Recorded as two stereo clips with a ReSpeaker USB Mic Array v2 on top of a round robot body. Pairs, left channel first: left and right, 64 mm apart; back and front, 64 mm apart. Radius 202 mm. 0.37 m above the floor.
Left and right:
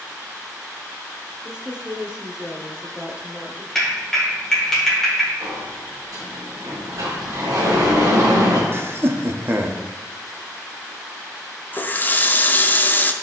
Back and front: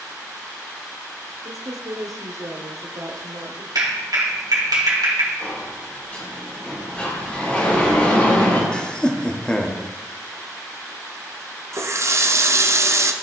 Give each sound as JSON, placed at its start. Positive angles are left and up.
{"t": 1.4, "sound": "a woman speaking", "azimuth_deg": -15, "distance_m": 1.4}
{"t": 3.8, "sound": "a clap", "azimuth_deg": 5, "distance_m": 2.5}
{"t": 5.4, "sound": "a sliding door", "azimuth_deg": -115, "distance_m": 2.5}
{"t": 8.7, "sound": "laughter", "azimuth_deg": -110, "distance_m": 1.1}
{"t": 11.7, "sound": "a running tap", "azimuth_deg": 35, "distance_m": 0.7}